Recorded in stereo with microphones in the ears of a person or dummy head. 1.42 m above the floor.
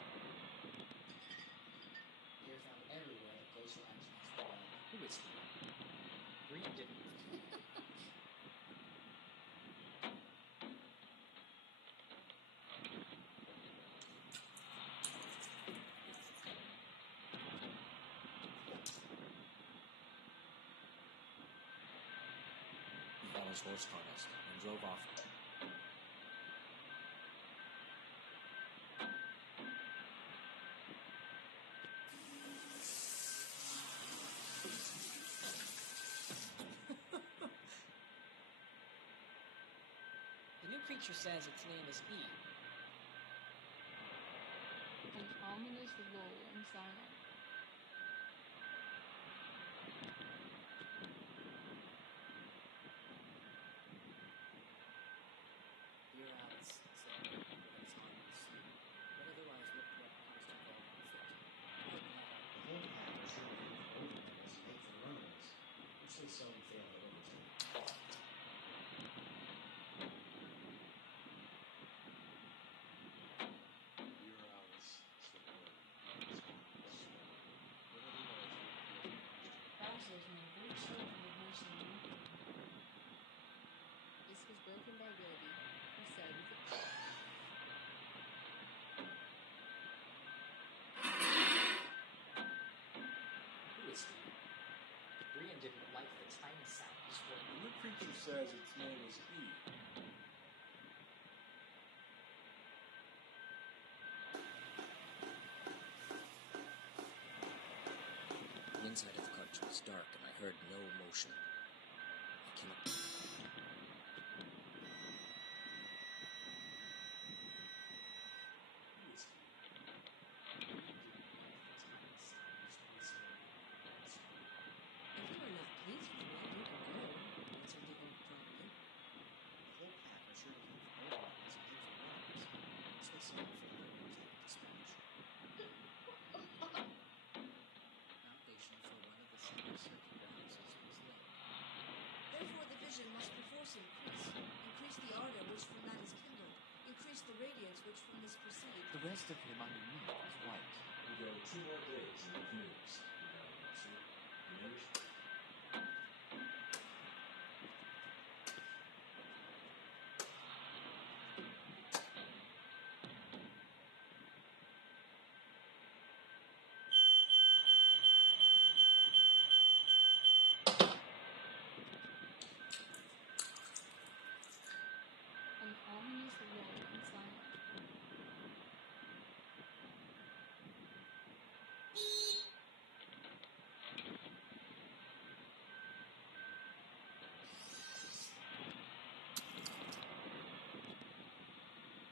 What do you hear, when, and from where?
1.1 s a clink: 45° right (ahead or behind), 2.5 m
2.4 s a man speaking: 25° left (ahead or behind), 7 m
4.9 s a man speaking: 5° right (ahead or behind), 1.8 m
7.1 s a giggle: 50° right (ahead or behind), 1.6 m
14.0 s chewing: 70° right (ahead or behind), 3.5 m
18.6 s a whoosh: 35° left (ahead or behind), 4 m
23.2 s a man speaking: 30° right (ahead or behind), 1.3 m
25.2 s a cowbell: 85° left, 1.2 m
32.1 s a running tap: 80° left, 6 m
36.6 s a giggle: 60° right (ahead or behind), 1.2 m
40.6 s a man speaking: 55° right (ahead or behind), 1.2 m
45.1 s a woman speaking: 10° right (ahead or behind), 1.4 m
56.1 s a man speaking: 55° right (ahead or behind), 2 m
62.5 s a man speaking: 85° left, 5.5 m
67.6 s a splash: 60° left (ahead or behind), 2.5 m
74.2 s a man speaking: 20° left (ahead or behind), 3 m
79.7 s a woman speaking: 25° right (ahead or behind), 8 m
84.3 s a woman speaking: 45° left (ahead or behind), 1.1 m
86.7 s a cat meowing: 45° right (ahead or behind), 5.5 m
91.0 s dishes clattering: 15° right (ahead or behind), 0.8 m
93.8 s a man speaking: 5° left (ahead or behind), 4.5 m
97.5 s a man speaking: 25° right (ahead or behind), 2.5 m
104.3 s dripping: 55° right (ahead or behind), 3 m
108.8 s a man speaking: 25° left (ahead or behind), 0.6 m
112.8 s a guitar: 5° right (ahead or behind), 4 m
114.8 s a flute: 60° right (ahead or behind), 4 m
119.0 s a man speaking: 85° left, 2.5 m
125.2 s a woman speaking: 70° left (ahead or behind), 2 m
129.7 s a man speaking: 75° right (ahead or behind), 2 m
135.6 s laughter: 35° left (ahead or behind), 2.5 m
138.2 s a man speaking: 80° right, 2.5 m
142.3 s a woman speaking: 55° left (ahead or behind), 1.8 m
148.9 s a man speaking: 10° left (ahead or behind), 1.4 m
151.1 s a man speaking: 50° left (ahead or behind), 9 m
154.9 s hammering: 90° left, 2 m
166.9 s a fire alarm: 40° right (ahead or behind), 1.7 m
170.7 s a door slam: 30° right (ahead or behind), 0.8 m
172.4 s chewing: 85° left, 4 m
175.6 s a woman speaking: 25° right (ahead or behind), 2.5 m
181.9 s a car horn: 80° right, 4.5 m
187.4 s cutlery clinking: 10° right (ahead or behind), 3 m
189.4 s a splash: 85° right, 0.9 m